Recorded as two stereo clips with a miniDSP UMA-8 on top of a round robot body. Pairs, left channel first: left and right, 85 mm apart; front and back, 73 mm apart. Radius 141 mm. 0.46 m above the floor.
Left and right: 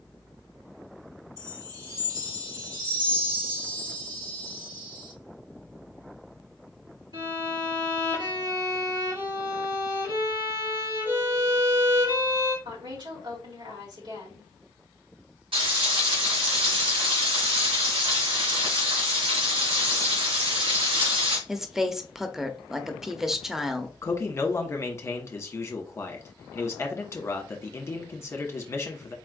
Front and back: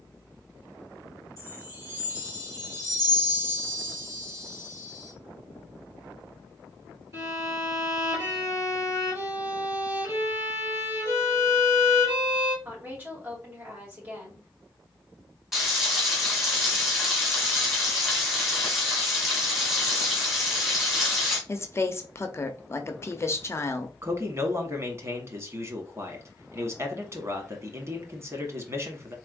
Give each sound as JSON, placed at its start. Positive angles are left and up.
{"t": 1.4, "sound": "a chime", "azimuth_deg": -130, "distance_m": 3.0}
{"t": 7.1, "sound": "a violin", "azimuth_deg": -130, "distance_m": 3.0}
{"t": 12.7, "sound": "a woman speaking", "azimuth_deg": -115, "distance_m": 2.5}
{"t": 15.5, "sound": "frying", "azimuth_deg": -95, "distance_m": 1.9}
{"t": 21.5, "sound": "a woman speaking", "azimuth_deg": -5, "distance_m": 0.8}
{"t": 24.0, "sound": "a man speaking", "azimuth_deg": 140, "distance_m": 1.3}